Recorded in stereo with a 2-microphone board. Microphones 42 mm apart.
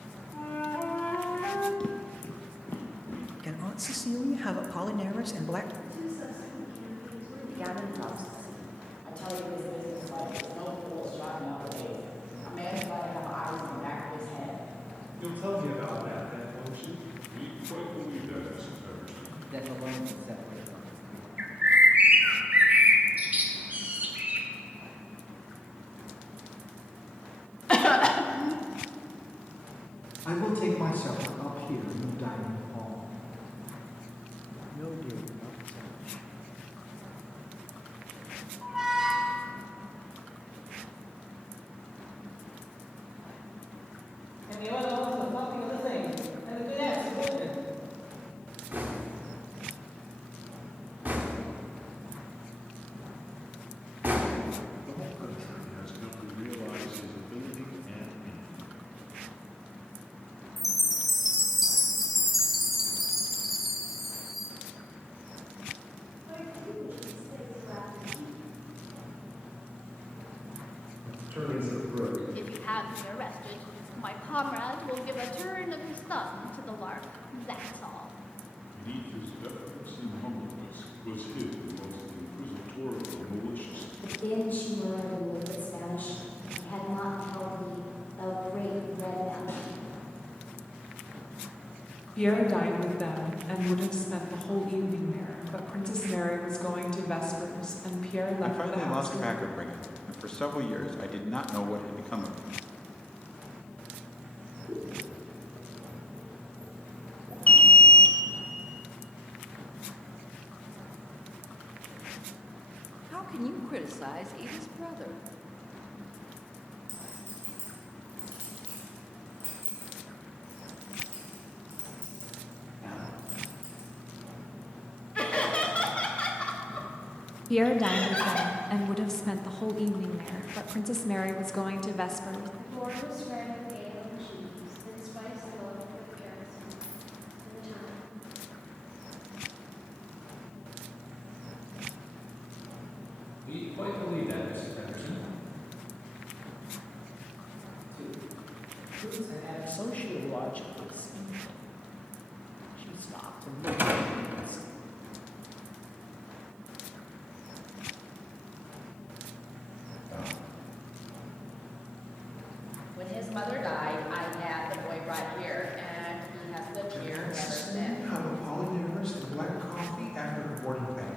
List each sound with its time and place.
0.3 s a flute: 45° left (ahead or behind), 0.6 m
1.8 s footsteps: 15° left (ahead or behind), 0.6 m; by 3.2 s 60° left (ahead or behind), 2 m
3.4 s a man speaking: centre (ahead or behind), 0.6 m
5.8 s a woman speaking: 70° right (ahead or behind), 3 m
7.5 s a woman speaking: 40° right (ahead or behind), 1.0 m
9.0 s a woman speaking: 30° left (ahead or behind), 2.5 m
15.2 s a man speaking: 50° right (ahead or behind), 2.5 m
17.3 s a man speaking: 25° right (ahead or behind), 1.3 m
19.5 s a man speaking: 45° right (ahead or behind), 0.9 m
21.4 s a bird: 40° right (ahead or behind), 0.8 m
27.7 s a cough: 25° left (ahead or behind), 0.6 m
30.2 s a man speaking: 45° left (ahead or behind), 1.0 m
34.7 s a man speaking: 30° left (ahead or behind), 0.6 m
38.6 s a squeak: 10° right (ahead or behind), 0.7 m
44.5 s a man speaking: 50° left (ahead or behind), 3 m
48.7 s knocking: 45° right (ahead or behind), 0.8 m
54.9 s a man speaking: 15° left (ahead or behind), 0.9 m
60.6 s a chime: 5° right (ahead or behind), 0.9 m
66.3 s a woman speaking: 80° right, 3.5 m
71.0 s a man speaking: 75° right (ahead or behind), 2 m
72.3 s a woman speaking: 35° left (ahead or behind), 0.6 m
78.8 s a man speaking: 45° left (ahead or behind), 1.2 m
84.0 s a woman speaking: 45° left (ahead or behind), 2.0 m
89.5 s a snare drum: 75° left (ahead or behind), 2.5 m
92.2 s a woman speaking: 20° left (ahead or behind), 1.1 m
98.4 s a man speaking: 20° left (ahead or behind), 0.6 m
104.7 s scissors: 60° right (ahead or behind), 1.2 m
107.5 s an alarm: 35° left (ahead or behind), 0.6 m
113.1 s a woman speaking: 10° right (ahead or behind), 0.5 m
116.9 s a clink: 70° right (ahead or behind), 3 m
122.8 s a man speaking: 15° left (ahead or behind), 2.5 m
125.2 s laughter: 30° left (ahead or behind), 0.9 m
127.5 s a woman speaking: 10° left (ahead or behind), 0.5 m
132.6 s a woman speaking: 20° right (ahead or behind), 1.5 m
136.8 s a dropped coin: 20° right (ahead or behind), 1.4 m
143.4 s a man speaking: 70° left (ahead or behind), 3 m
147.9 s a man speaking: 75° right (ahead or behind), 3.5 m
149.7 s a man speaking: 35° left (ahead or behind), 0.8 m
153.6 s a rattle: 55° right (ahead or behind), 0.7 m
160.1 s a man speaking: 70° left (ahead or behind), 3 m
163.0 s a woman speaking: 20° left (ahead or behind), 1.2 m
166.9 s a man speaking: 20° left (ahead or behind), 1.8 m